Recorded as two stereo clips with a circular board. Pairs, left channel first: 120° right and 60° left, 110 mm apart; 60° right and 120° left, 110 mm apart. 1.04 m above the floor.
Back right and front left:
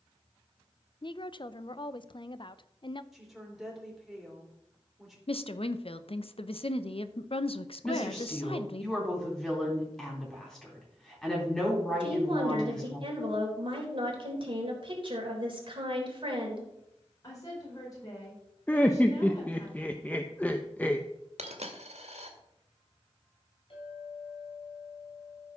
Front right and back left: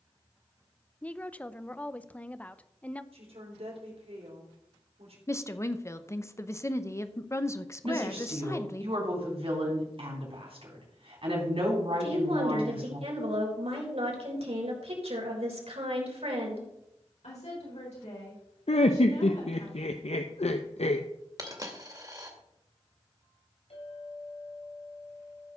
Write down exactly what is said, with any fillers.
Negro children were always playing about, and no. She turned deadly pale when she Mister Wingfield thinks the vicinity of Brunswick Square mister Steele, decidedly. you are both a villain and a bastard, and have no right Dee in wondered if the envelope might not contain a picture of this kind friend. I said to her today, that she now have time.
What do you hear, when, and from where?
1.0 s a woman speaking: 135° right, 0.6 m
3.1 s a woman speaking: 145° left, 3.5 m
5.3 s a woman speaking: 120° right, 0.8 m
7.8 s a woman speaking: 155° left, 3.5 m
12.0 s a woman speaking: 100° left, 3.5 m
17.2 s a woman speaking: 65° right, 4.5 m
18.7 s laughter: 45° right, 0.6 m
21.4 s a dropped coin: 65° left, 2 m
23.7 s a clink: 80° right, 7 m